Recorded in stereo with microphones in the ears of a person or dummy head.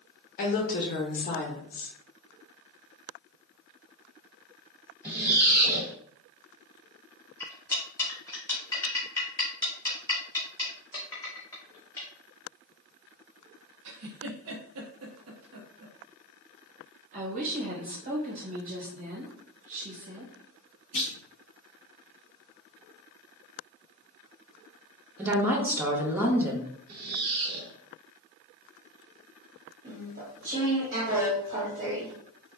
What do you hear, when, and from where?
0.4 s a woman speaking: 40° left (ahead or behind), 0.7 m
5.0 s a squeak: 15° right (ahead or behind), 1.5 m
7.4 s cutlery clinking: 15° left (ahead or behind), 0.9 m
13.8 s a giggle: 75° right (ahead or behind), 0.7 m
17.1 s a woman speaking: 35° right (ahead or behind), 1.1 m
20.9 s a clunk: 50° left (ahead or behind), 1.4 m
25.2 s a woman speaking: 10° right (ahead or behind), 0.6 m
26.9 s a squeak: 45° right (ahead or behind), 0.9 m
29.8 s chewing: 50° right (ahead or behind), 0.9 m